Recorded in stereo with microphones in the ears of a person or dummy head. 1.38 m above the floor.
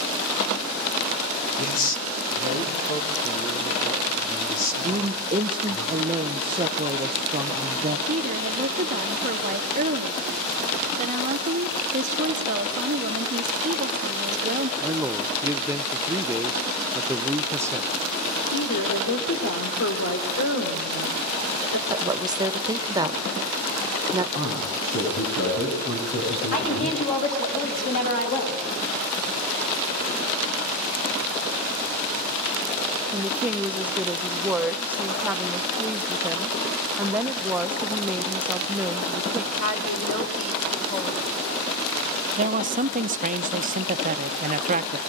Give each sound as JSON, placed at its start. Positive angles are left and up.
{"t": 1.6, "sound": "a man speaking", "side_deg": 50, "distance_m": 2.5}
{"t": 4.8, "sound": "a woman speaking", "side_deg": -30, "distance_m": 1.0}
{"t": 8.1, "sound": "a woman speaking", "side_deg": -45, "distance_m": 2.5}
{"t": 14.8, "sound": "a man speaking", "side_deg": -15, "distance_m": 0.6}
{"t": 18.5, "sound": "a woman speaking", "side_deg": 80, "distance_m": 3.5}
{"t": 21.9, "sound": "a woman speaking", "side_deg": -20, "distance_m": 1.4}
{"t": 24.4, "sound": "a man speaking", "side_deg": 85, "distance_m": 9.5}
{"t": 26.5, "sound": "a woman speaking", "side_deg": 50, "distance_m": 9.5}
{"t": 33.1, "sound": "a woman speaking", "side_deg": -5, "distance_m": 1.0}
{"t": 39.5, "sound": "a woman speaking", "side_deg": 45, "distance_m": 5.0}
{"t": 42.4, "sound": "a man speaking", "side_deg": -40, "distance_m": 0.9}